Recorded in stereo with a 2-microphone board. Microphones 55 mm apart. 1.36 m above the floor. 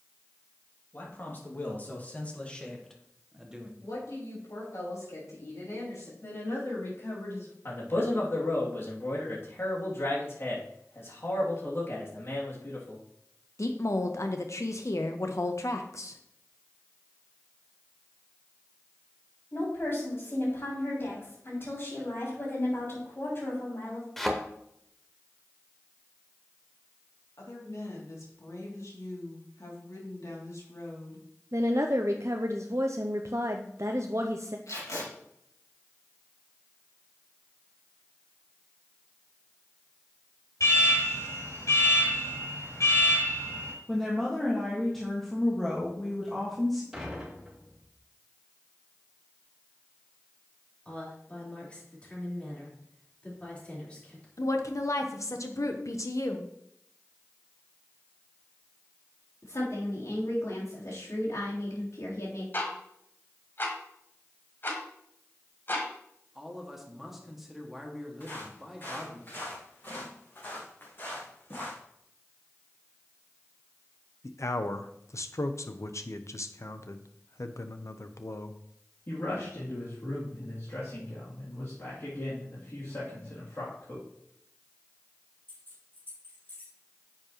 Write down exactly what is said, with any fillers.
What prompts the will, so senseless-shaped uh, doing? What do you poor fellows get to eat at Anderson? Then another recovered his... On the bosom of the robe was embroidered a terrible dragon's head, as horrible to look at as the man was beautiful. Deep mold under the trees here would hold tracks. No person was seen upon her decks until she arrived within about a quarter of a mile of... Other men as brave as you have ridden down this road. Then another recovered his voice and replied, that is what he said. When their mother and I returned from a row, we would often see... Awed by Mark's determined manner, the bystanders kept... And what can the life of such a brute be to you? Something in the angry glance of the shrewd eye made him fear he had made... All of us must consider why we are living. By God. The hour, the strokes of which he had just counted, had been another blow. He rushed into his room in his dressing gown and was back again in a few seconds in a frock coat.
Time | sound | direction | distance
0.9 | a man speaking | 40° left (ahead or behind) | 2.5 m
3.8 | a woman speaking | 75° left (ahead or behind) | 4 m
6.2 | a woman speaking | 55° left (ahead or behind) | 3.5 m
7.7 | a man speaking | 50° left (ahead or behind) | 2.5 m
13.6 | a woman speaking | 65° left (ahead or behind) | 0.8 m
19.5 | a woman speaking | 45° left (ahead or behind) | 6 m
24.2 | a thud | 5° left (ahead or behind) | 1.2 m
27.4 | a woman speaking | 75° left (ahead or behind) | 3 m
31.5 | a woman speaking | 60° right (ahead or behind) | 0.6 m
34.7 | tape being pulled | 80° left | 4 m
40.6 | an alarm | 70° left (ahead or behind) | 5 m
43.9 | a woman speaking | 5° left (ahead or behind) | 1.7 m
46.9 | dishes clattering | 5° right (ahead or behind) | 4.5 m
50.9 | a woman speaking | 25° left (ahead or behind) | 4 m
54.4 | a woman speaking | 75° left (ahead or behind) | 1.0 m
59.4 | a woman speaking | 75° left (ahead or behind) | 3.5 m
62.5 | ticking | 40° left (ahead or behind) | 1.5 m
66.3 | a man speaking | 5° right (ahead or behind) | 1.9 m
68.2 | footsteps | 45° left (ahead or behind) | 5.5 m
74.2 | a man speaking | 65° left (ahead or behind) | 0.8 m
79.1 | a man speaking | 55° left (ahead or behind) | 3 m
85.5 | keys jangling | 40° left (ahead or behind) | 4 m